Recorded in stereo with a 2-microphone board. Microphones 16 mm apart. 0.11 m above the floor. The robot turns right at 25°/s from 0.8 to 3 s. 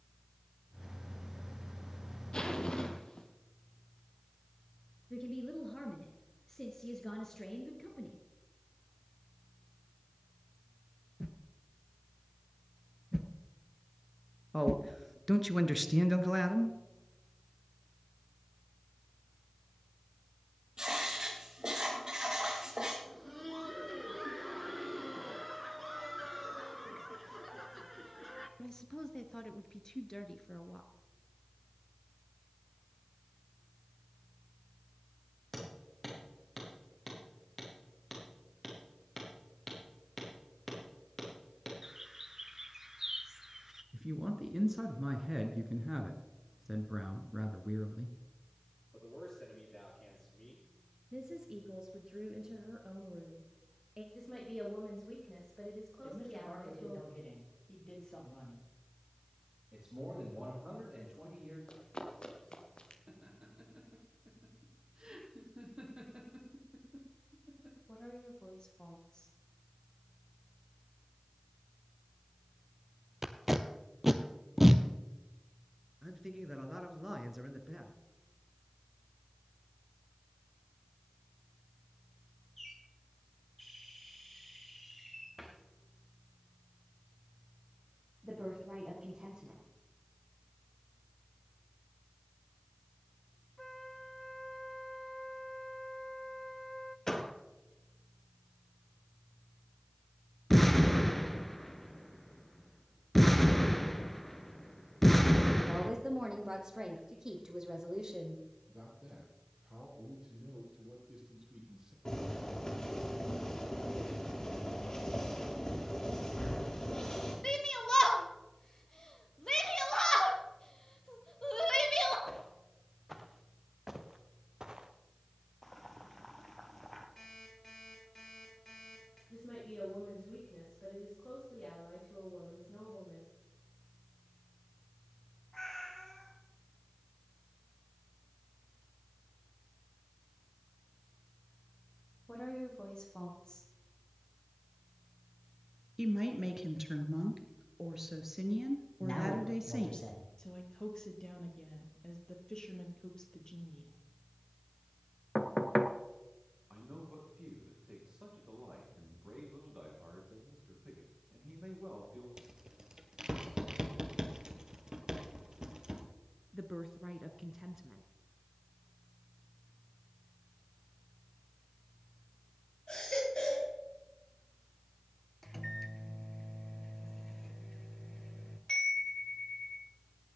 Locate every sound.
2.3 s a zipper: 65° left (ahead or behind), 1.8 m; by 3.3 s 70° left (ahead or behind), 1.8 m
5.1 s a woman speaking: 35° left (ahead or behind), 2.0 m
11.2 s a whoosh: centre (ahead or behind), 1.3 m
14.5 s a man speaking: centre (ahead or behind), 1.2 m
20.8 s writing: 55° right (ahead or behind), 4.5 m
23.0 s laughter: 5° left (ahead or behind), 1.2 m
28.6 s a woman speaking: 40° left (ahead or behind), 1.5 m
35.5 s hammering: 10° left (ahead or behind), 5.5 m
41.8 s a bird: 30° right (ahead or behind), 1.0 m
43.9 s a man speaking: 15° right (ahead or behind), 1.7 m
48.9 s a man speaking: 40° left (ahead or behind), 8.5 m
51.1 s a woman speaking: 50° right (ahead or behind), 2 m
54.1 s a woman speaking: 15° left (ahead or behind), 7 m
56.0 s a man speaking: 70° left (ahead or behind), 8 m
59.7 s a man speaking: 50° right (ahead or behind), 8.5 m
61.7 s running footsteps: 90° left, 4 m; by 63.0 s 75° left (ahead or behind), 2.5 m
63.1 s laughter: 65° right (ahead or behind), 4 m
67.9 s a woman speaking: 65° left (ahead or behind), 5 m
73.2 s tape being pulled: 15° right (ahead or behind), 1.1 m
76.0 s a man speaking: 20° right (ahead or behind), 1.8 m
82.6 s a bird: 10° left (ahead or behind), 7 m
85.4 s a cupboard door: 5° right (ahead or behind), 4 m
88.2 s a woman speaking: 75° right (ahead or behind), 5 m
93.6 s a flute: 20° left (ahead or behind), 1.2 m
97.1 s a door slam: 30° left (ahead or behind), 1.7 m
100.5 s an explosion: 10° left (ahead or behind), 1.3 m
105.6 s a woman speaking: 50° right (ahead or behind), 4 m
108.7 s a man speaking: 50° right (ahead or behind), 4 m
112.0 s boiling: 55° left (ahead or behind), 8.5 m
117.4 s a shout: 45° left (ahead or behind), 2.5 m
122.3 s footsteps: 25° left (ahead or behind), 3 m; by 124.9 s 60° right (ahead or behind), 2 m
125.6 s boiling: 15° left (ahead or behind), 2 m
127.2 s an alarm clock: 25° left (ahead or behind), 8 m
129.3 s a woman speaking: 60° left (ahead or behind), 8 m
135.5 s a cat meowing: 35° left (ahead or behind), 6 m
142.3 s a woman speaking: 65° left (ahead or behind), 5 m
146.0 s a woman speaking: 25° right (ahead or behind), 1.8 m
149.0 s a man speaking: 70° left (ahead or behind), 4 m
150.4 s a woman speaking: 50° left (ahead or behind), 2.5 m
155.3 s knocking: 35° left (ahead or behind), 1.0 m
156.7 s a man speaking: 70° right (ahead or behind), 6 m
162.4 s a rattle: 50° right (ahead or behind), 2 m
166.5 s a woman speaking: 20° right (ahead or behind), 1.1 m
172.9 s a baby crying: 75° left (ahead or behind), 7.5 m
175.4 s a microwave: 15° left (ahead or behind), 1.3 m
178.7 s a chime: 80° left, 9.5 m